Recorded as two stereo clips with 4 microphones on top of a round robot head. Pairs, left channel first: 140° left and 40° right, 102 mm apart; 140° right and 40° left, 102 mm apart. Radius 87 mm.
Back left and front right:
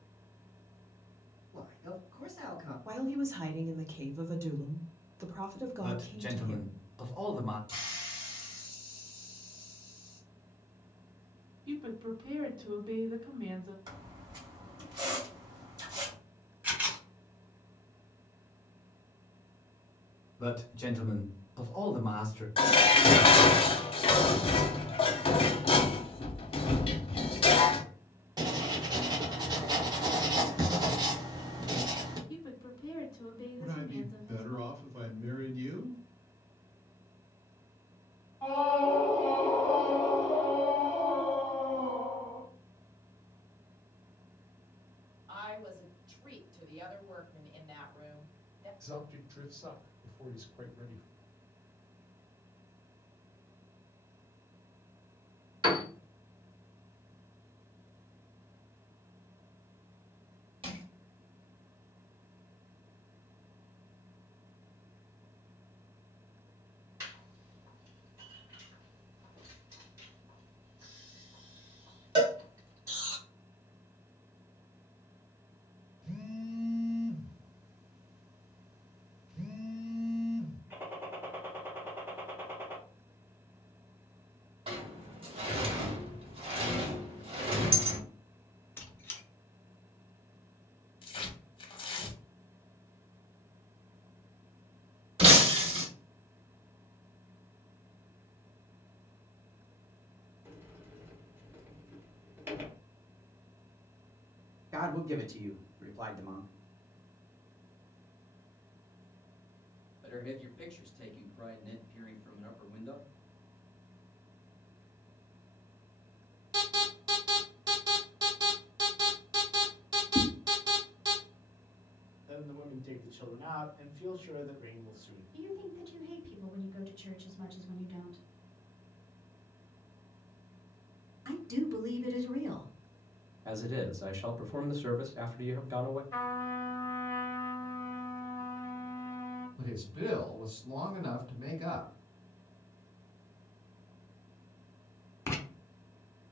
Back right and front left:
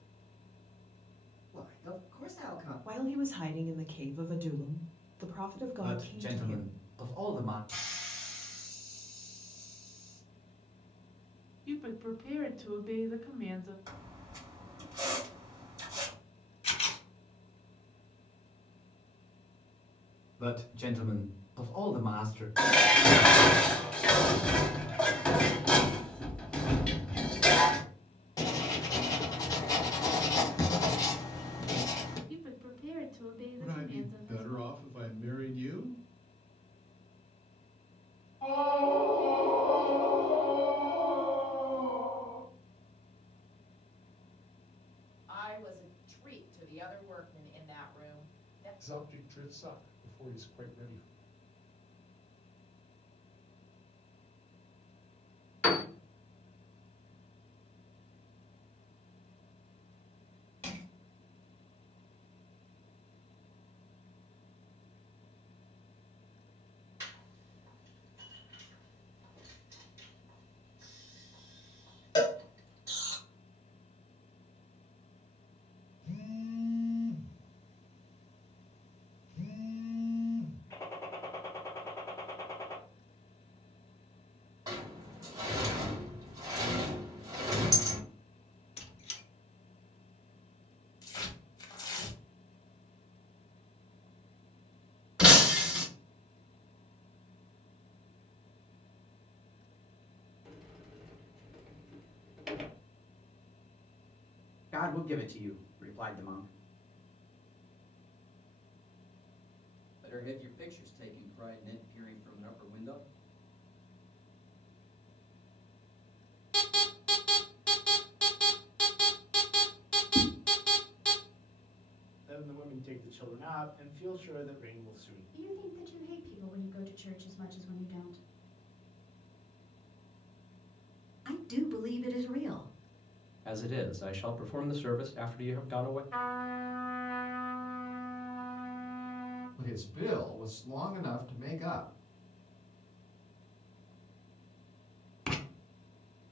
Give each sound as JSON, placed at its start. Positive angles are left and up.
{"t": 1.5, "sound": "a man speaking", "azimuth_deg": -80, "distance_m": 1.9}
{"t": 2.9, "sound": "a woman speaking", "azimuth_deg": -10, "distance_m": 0.8}
{"t": 5.8, "sound": "a man speaking", "azimuth_deg": 30, "distance_m": 1.0}
{"t": 7.7, "sound": "a hiss", "azimuth_deg": -60, "distance_m": 1.5}
{"t": 11.7, "sound": "a woman speaking", "azimuth_deg": -50, "distance_m": 1.0}
{"t": 13.9, "sound": "a squeak", "azimuth_deg": -5, "distance_m": 1.2}
{"t": 16.6, "sound": "a camera shutter", "azimuth_deg": -115, "distance_m": 1.1}
{"t": 20.4, "sound": "a man speaking", "azimuth_deg": 155, "distance_m": 1.2}
{"t": 22.6, "sound": "dishes clattering", "azimuth_deg": 140, "distance_m": 0.7}
{"t": 28.4, "sound": "writing", "azimuth_deg": -85, "distance_m": 0.7}
{"t": 32.3, "sound": "a woman speaking", "azimuth_deg": 125, "distance_m": 0.9}
{"t": 33.6, "sound": "a man speaking", "azimuth_deg": -25, "distance_m": 1.1}
{"t": 38.4, "sound": "a scream", "azimuth_deg": -150, "distance_m": 1.1}
{"t": 45.3, "sound": "a woman speaking", "azimuth_deg": -75, "distance_m": 1.9}
{"t": 48.8, "sound": "a man speaking", "azimuth_deg": -85, "distance_m": 1.8}
{"t": 55.6, "sound": "a piano", "azimuth_deg": -65, "distance_m": 1.4}
{"t": 60.6, "sound": "crushing", "azimuth_deg": -75, "distance_m": 1.3}
{"t": 67.0, "sound": "laughter", "azimuth_deg": -5, "distance_m": 1.3}
{"t": 72.2, "sound": "a cowbell", "azimuth_deg": -90, "distance_m": 0.8}
{"t": 76.0, "sound": "a phone buzzing", "azimuth_deg": -125, "distance_m": 0.5}
{"t": 80.7, "sound": "a gunshot", "azimuth_deg": -95, "distance_m": 1.0}
{"t": 84.7, "sound": "a sliding door", "azimuth_deg": -15, "distance_m": 1.0}
{"t": 88.8, "sound": "a squeak", "azimuth_deg": -155, "distance_m": 0.8}
{"t": 91.0, "sound": "tearing paper", "azimuth_deg": 175, "distance_m": 0.6}
{"t": 95.2, "sound": "breaking glass", "azimuth_deg": -40, "distance_m": 1.0}
{"t": 100.5, "sound": "a sliding door", "azimuth_deg": -45, "distance_m": 1.0}
{"t": 104.7, "sound": "a man speaking", "azimuth_deg": -80, "distance_m": 1.1}
{"t": 110.0, "sound": "a man speaking", "azimuth_deg": -145, "distance_m": 1.5}
{"t": 116.5, "sound": "an alarm", "azimuth_deg": -65, "distance_m": 1.3}
{"t": 120.2, "sound": "a whoosh", "azimuth_deg": -175, "distance_m": 0.8}
{"t": 122.3, "sound": "a man speaking", "azimuth_deg": -20, "distance_m": 1.7}
{"t": 125.3, "sound": "a woman speaking", "azimuth_deg": -80, "distance_m": 1.6}
{"t": 131.2, "sound": "a woman speaking", "azimuth_deg": -40, "distance_m": 1.0}
{"t": 133.4, "sound": "a man speaking", "azimuth_deg": -60, "distance_m": 0.8}
{"t": 136.1, "sound": "a trumpet", "azimuth_deg": 145, "distance_m": 0.8}
{"t": 139.6, "sound": "a man speaking", "azimuth_deg": -75, "distance_m": 1.8}
{"t": 145.3, "sound": "writing", "azimuth_deg": 140, "distance_m": 0.8}